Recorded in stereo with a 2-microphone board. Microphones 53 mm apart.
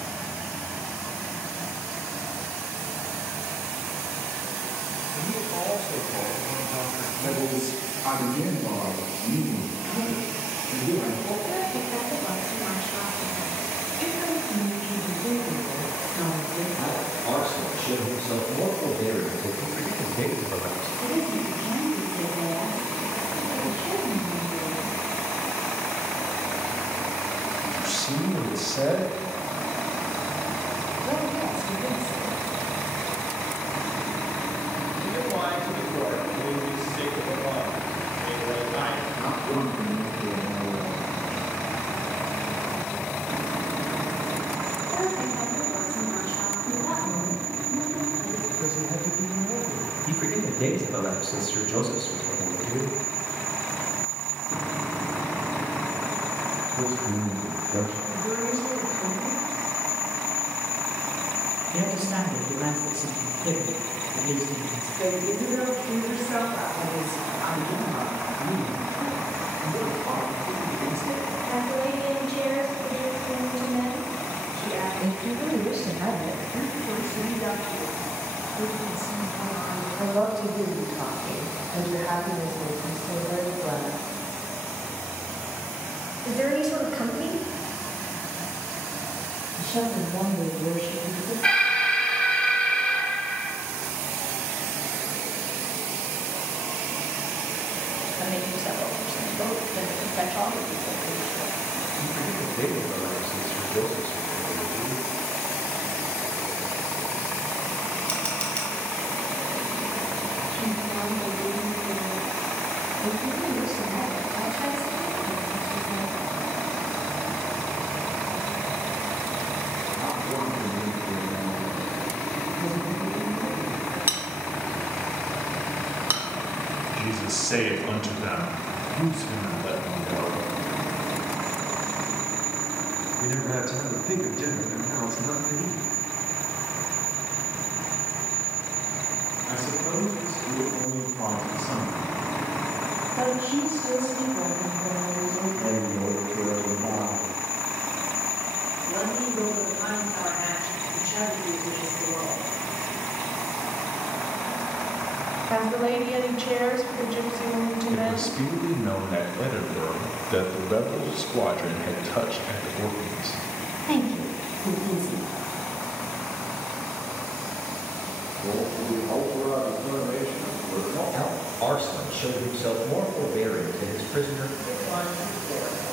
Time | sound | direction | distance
5.1 | a man speaking | 15° left (ahead or behind) | 1.1 m
7.2 | a man speaking | 5° left (ahead or behind) | 3 m
11.4 | a woman speaking | 10° left (ahead or behind) | 1.3 m
14.0 | a woman speaking | 5° left (ahead or behind) | 3 m
16.8 | a man speaking | 30° left (ahead or behind) | 2.5 m
19.6 | a man speaking | 30° left (ahead or behind) | 1.0 m
21.0 | a woman speaking | 30° right (ahead or behind) | 2.5 m
27.6 | a man speaking | centre (ahead or behind) | 1.0 m
31.1 | a woman speaking | 15° right (ahead or behind) | 1.3 m
35.0 | a man speaking | centre (ahead or behind) | 2.0 m
39.1 | a man speaking | 10° left (ahead or behind) | 3.5 m
44.9 | a woman speaking | 25° left (ahead or behind) | 2 m
46.6 | a woman speaking | 35° left (ahead or behind) | 3 m
48.5 | a man speaking | 25° right (ahead or behind) | 1.1 m
50.1 | a man speaking | 5° left (ahead or behind) | 1.5 m
56.8 | a man speaking | 30° right (ahead or behind) | 2 m
58.1 | a woman speaking | 25° left (ahead or behind) | 3 m
61.7 | a man speaking | 15° right (ahead or behind) | 2.5 m
65.0 | a woman speaking | 15° right (ahead or behind) | 3.5 m
66.7 | a man speaking | 50° right (ahead or behind) | 1.8 m
71.5 | a woman speaking | 10° left (ahead or behind) | 3.5 m
75.0 | a woman speaking | 25° right (ahead or behind) | 1.2 m
76.5 | a woman speaking | 45° left (ahead or behind) | 1.8 m
80.0 | a woman speaking | 5° right (ahead or behind) | 2.0 m
86.2 | a woman speaking | 5° right (ahead or behind) | 1.5 m
89.6 | a woman speaking | 20° left (ahead or behind) | 1.4 m
91.4 | an alarm | 20° left (ahead or behind) | 1.0 m
98.2 | a woman speaking | 15° right (ahead or behind) | 1.1 m
102.0 | a man speaking | 35° left (ahead or behind) | 1.4 m
108.1 | a camera shutter | 25° left (ahead or behind) | 1.5 m
110.5 | a woman speaking | 10° left (ahead or behind) | 1.4 m
113.0 | a woman speaking | 15° right (ahead or behind) | 2 m
120.0 | a man speaking | 35° right (ahead or behind) | 1.7 m
122.5 | a man speaking | 10° left (ahead or behind) | 2 m
124.1 | a bell | 45° right (ahead or behind) | 0.7 m
127.0 | a man speaking | centre (ahead or behind) | 1.6 m
133.2 | a man speaking | 15° right (ahead or behind) | 1.4 m
139.5 | a man speaking | 30° left (ahead or behind) | 1.9 m
143.2 | a woman speaking | 40° right (ahead or behind) | 1.7 m
145.6 | a man speaking | 20° right (ahead or behind) | 1.6 m
148.9 | a woman speaking | 55° left (ahead or behind) | 2 m
155.5 | a woman speaking | 15° right (ahead or behind) | 1.0 m
157.9 | a man speaking | 15° left (ahead or behind) | 0.9 m
163.9 | a woman speaking | 25° left (ahead or behind) | 1.3 m
168.4 | a man speaking | 15° left (ahead or behind) | 3.5 m
171.1 | a man speaking | 30° left (ahead or behind) | 1.5 m
174.6 | a man speaking | 5° left (ahead or behind) | 3.5 m